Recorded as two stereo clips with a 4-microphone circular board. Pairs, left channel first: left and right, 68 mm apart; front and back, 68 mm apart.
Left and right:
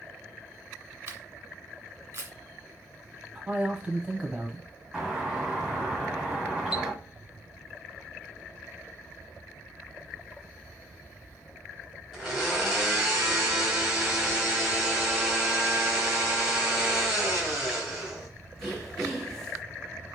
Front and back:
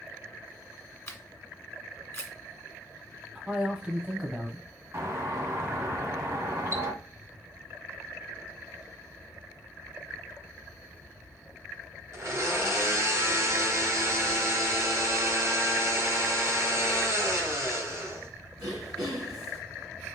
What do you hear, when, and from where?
1.1 s a camera shutter: 45° right, 1.7 m
3.4 s a man speaking: 135° right, 1.1 m
4.9 s a doorbell: 175° right, 1.9 m
12.1 s a blender: 175° right, 1.6 m
18.6 s throat clearing: 170° left, 3 m